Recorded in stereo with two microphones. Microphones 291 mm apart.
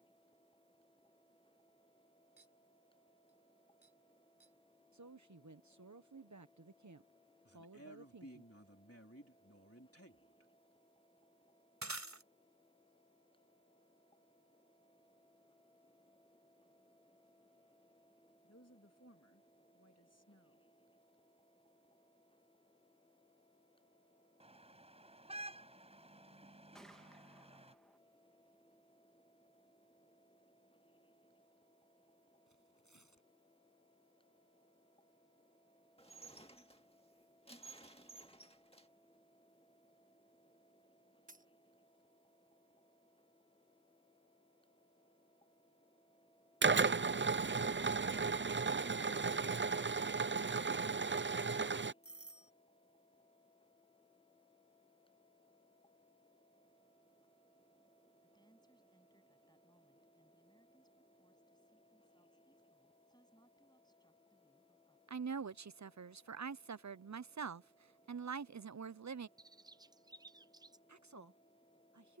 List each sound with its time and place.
2.4 s a clink: 35° left (ahead or behind)
4.9 s a woman speaking: 75° right (ahead or behind)
7.5 s a man speaking: 55° left (ahead or behind)
11.8 s breaking glass: 65° right (ahead or behind)
18.4 s a woman speaking: 60° left (ahead or behind)
24.4 s a car horn: 20° right (ahead or behind)
26.8 s a gunshot: centre (ahead or behind)
32.5 s tearing paper: 80° left
36.0 s dishes clattering: 20° left (ahead or behind)
41.3 s a dropped coin: 30° right (ahead or behind)
46.6 s a drill: 40° right (ahead or behind)
52.0 s a doorbell: 50° left (ahead or behind)
58.2 s a woman speaking: 15° left (ahead or behind)
65.1 s a woman speaking: 70° right (ahead or behind)
69.4 s a bird: 15° right (ahead or behind)
70.9 s a woman speaking: 75° right (ahead or behind)